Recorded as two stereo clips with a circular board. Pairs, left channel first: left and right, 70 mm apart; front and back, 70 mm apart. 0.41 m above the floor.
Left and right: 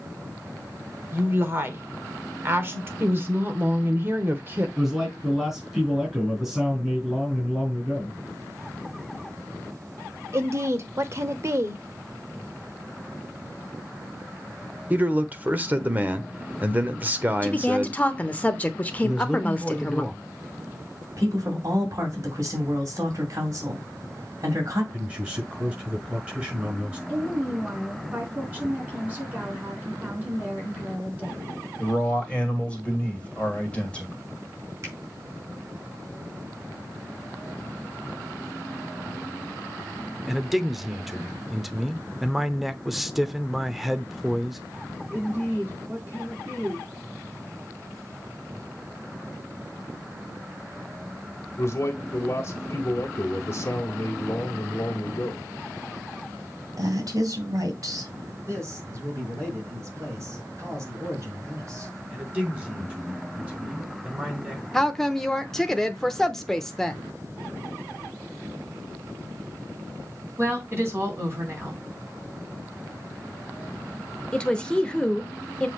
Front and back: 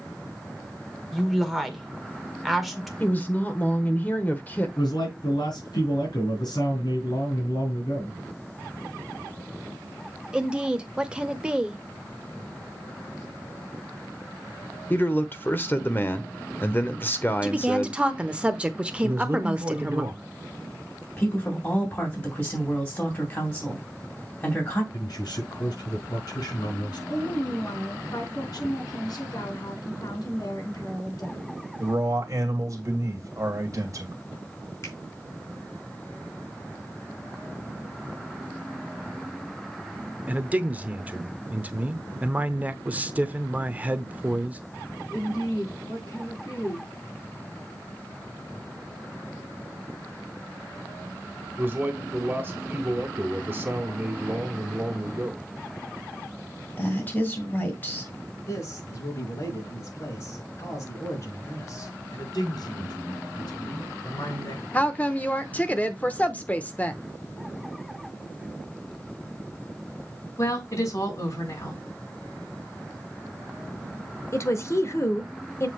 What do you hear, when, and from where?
1.1 s a woman speaking: 90° right, 1.5 m
3.0 s a woman speaking: 50° right, 1.4 m
4.8 s a man speaking: 5° right, 3 m
10.3 s a woman speaking: 110° right, 1.0 m
14.9 s a man speaking: 40° right, 1.0 m
17.4 s a woman speaking: 125° left, 1.0 m
19.0 s a man speaking: 165° right, 1.3 m
21.2 s a woman speaking: 55° right, 2.5 m
24.9 s a man speaking: 20° right, 4.5 m
27.1 s a woman speaking: 25° right, 4 m
31.8 s a man speaking: 160° left, 2 m
34.8 s a finger snap: 45° right, 3.5 m
40.3 s a man speaking: 175° right, 0.7 m
45.1 s a woman speaking: 30° right, 4.5 m
51.6 s a man speaking: 130° left, 1.8 m
56.8 s a woman speaking: 60° right, 2.5 m
58.5 s a man speaking: 45° right, 4.5 m
62.1 s a man speaking: 20° right, 3.5 m
64.7 s a woman speaking: 15° left, 0.8 m
70.4 s a woman speaking: 40° right, 3.5 m
74.3 s a woman speaking: 20° left, 1.1 m